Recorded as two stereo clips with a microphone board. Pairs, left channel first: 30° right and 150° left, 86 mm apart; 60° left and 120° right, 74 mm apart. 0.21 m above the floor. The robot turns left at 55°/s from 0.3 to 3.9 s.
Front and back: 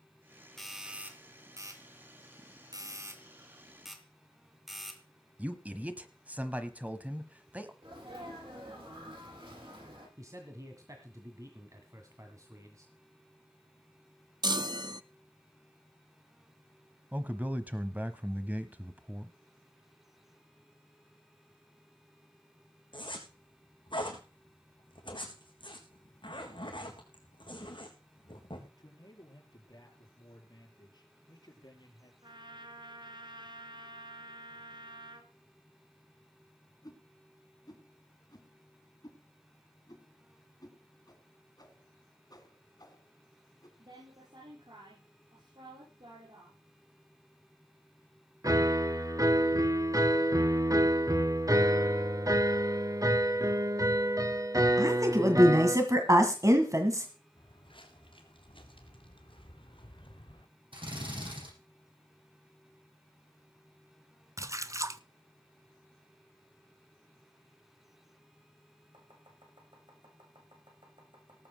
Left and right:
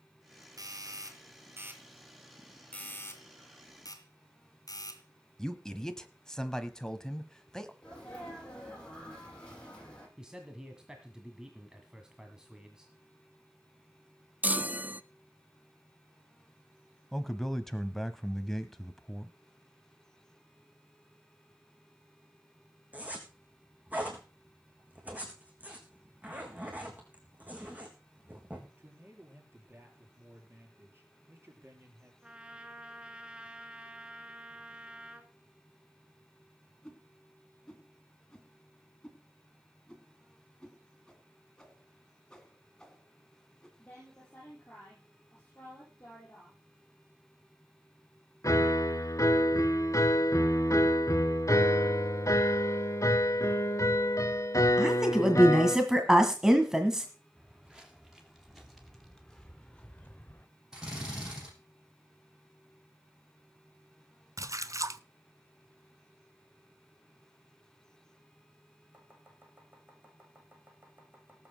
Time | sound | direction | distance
0.6 | a doorbell | 115° right | 2.5 m
5.4 | a man speaking | 125° left | 1.2 m
7.8 | a sneeze | 135° left | 8.5 m
10.2 | a man speaking | 165° left | 1.8 m
14.4 | a chime | 170° left | 0.5 m
17.1 | a man speaking | 140° left | 1.0 m
22.9 | a zipper | 50° right | 3.5 m
28.8 | a man speaking | 65° right | 5 m
32.2 | a trumpet | 165° left | 1.7 m
36.8 | a whoosh | 20° right | 2.5 m
43.8 | a woman speaking | 125° left | 8 m
48.4 | a piano | 105° left | 0.9 m
54.8 | a woman speaking | 160° left | 1.8 m
57.4 | footsteps | 45° right | 4 m
60.7 | a drill | 155° left | 8.5 m
64.4 | a splash | 160° right | 0.6 m
68.9 | chopping | 170° left | 7.5 m